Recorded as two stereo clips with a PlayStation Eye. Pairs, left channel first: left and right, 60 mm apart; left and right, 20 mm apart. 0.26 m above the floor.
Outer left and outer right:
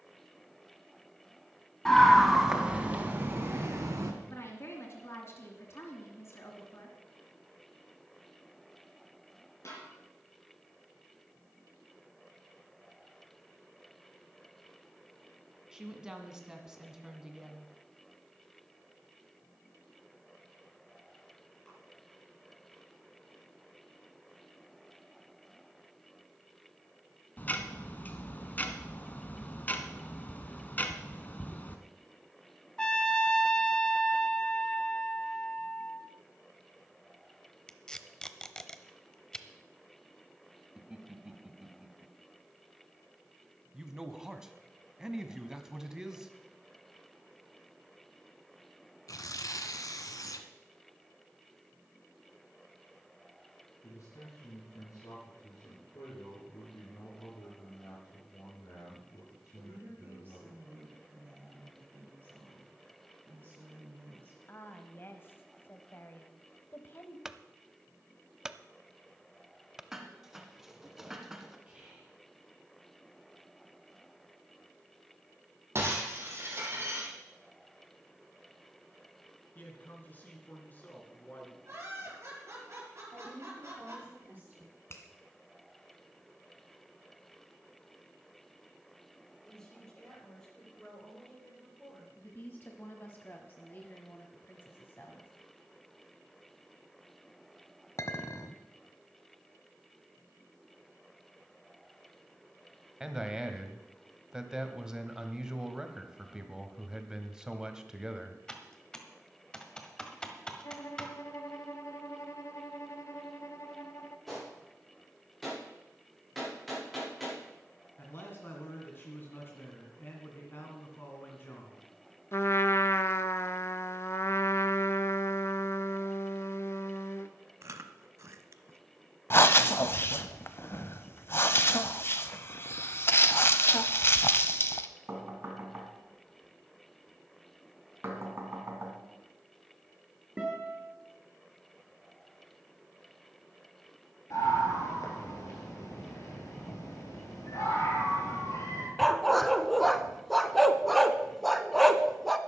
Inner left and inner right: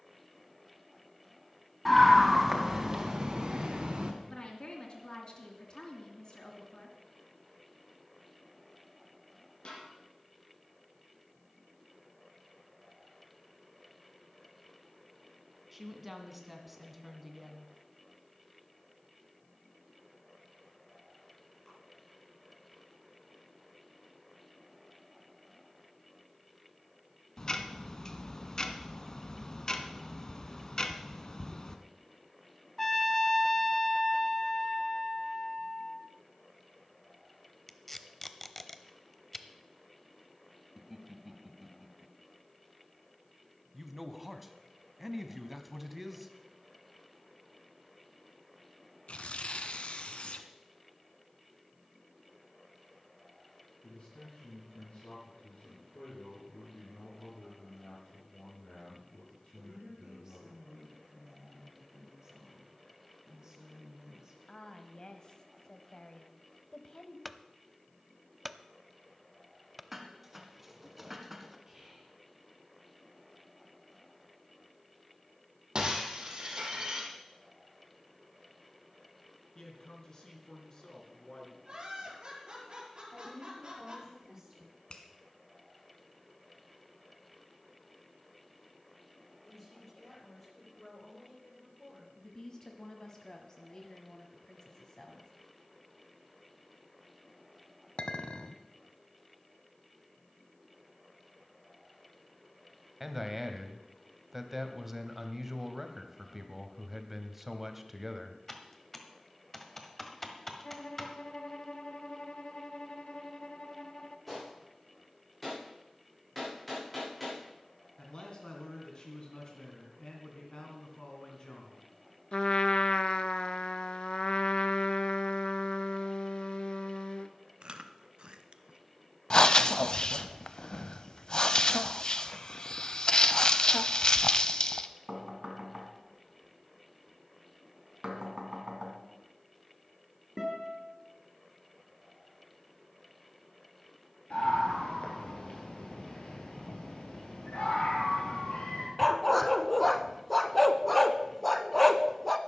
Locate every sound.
1.9 s a scream: 10° left (ahead or behind), 2 m; by 4.1 s 60° right (ahead or behind), 3 m
4.3 s a woman speaking: 45° left (ahead or behind), 3 m
9.7 s a snare drum: 50° left (ahead or behind), 5.5 m
15.7 s a woman speaking: 10° right (ahead or behind), 2 m
21.6 s a splash: 15° left (ahead or behind), 6.5 m
27.4 s ticking: 30° left (ahead or behind), 1.1 m
32.8 s a trumpet: 10° left (ahead or behind), 0.9 m
37.7 s tape being pulled: 15° left (ahead or behind), 0.8 m
40.8 s laughter: 10° right (ahead or behind), 1.9 m
43.7 s a man speaking: 10° right (ahead or behind), 1.5 m
49.1 s tearing paper: 70° left (ahead or behind), 1.0 m
53.8 s a man speaking: 60° left (ahead or behind), 5 m
59.5 s a woman speaking: 35° right (ahead or behind), 5 m
64.5 s a woman speaking: 40° left (ahead or behind), 1.5 m
67.2 s a clunk: 5° right (ahead or behind), 0.5 m
69.9 s dishes clattering: 5° right (ahead or behind), 1.6 m
71.7 s whispering: 10° right (ahead or behind), 8 m
75.8 s breaking glass: 40° right (ahead or behind), 3 m
79.5 s a man speaking: 30° left (ahead or behind), 3.5 m
81.7 s laughter: 45° right (ahead or behind), 6 m
83.1 s a woman speaking: 30° right (ahead or behind), 8.5 m
84.9 s a finger snap: 50° left (ahead or behind), 1.7 m
89.5 s a woman speaking: 10° left (ahead or behind), 8.5 m
92.2 s a woman speaking: 35° left (ahead or behind), 1.5 m
98.0 s a clink: 55° left (ahead or behind), 1.0 m
103.0 s a man speaking: 10° right (ahead or behind), 1.5 m
108.5 s typing on a keyboard: 15° left (ahead or behind), 1.6 m
110.6 s a violin: 55° left (ahead or behind), 0.9 m
114.3 s a gunshot: 5° left (ahead or behind), 7.5 m
118.0 s a man speaking: 40° left (ahead or behind), 2.5 m
122.3 s a trumpet: 45° left (ahead or behind), 0.6 m
127.6 s chewing: 50° right (ahead or behind), 0.8 m
129.3 s breathing: 40° left (ahead or behind), 0.7 m
135.1 s knocking: 40° right (ahead or behind), 2.5 m
140.4 s a guitar: 20° right (ahead or behind), 3.5 m
144.3 s a scream: 60° left (ahead or behind), 5 m
149.0 s a dog barking: 5° left (ahead or behind), 0.8 m